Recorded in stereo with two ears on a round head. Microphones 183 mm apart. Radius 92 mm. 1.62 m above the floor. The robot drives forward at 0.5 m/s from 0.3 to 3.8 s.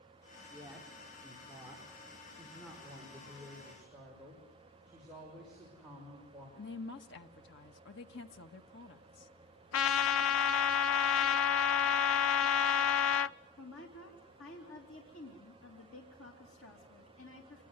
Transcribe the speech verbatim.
Yet, he thought, she's not one to be over-startled. She's always so calm and quiet. They must advertise, or they can't sell their products. For my part, I am of the opinion of the big clock of Strasbourg, and I prefer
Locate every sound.
0.5 s a woman speaking: 5° right (ahead or behind), 4.5 m
6.6 s a woman speaking: 65° left (ahead or behind), 1.6 m
9.7 s a trumpet: 80° left, 0.7 m
13.6 s a woman speaking: 75° left (ahead or behind), 3 m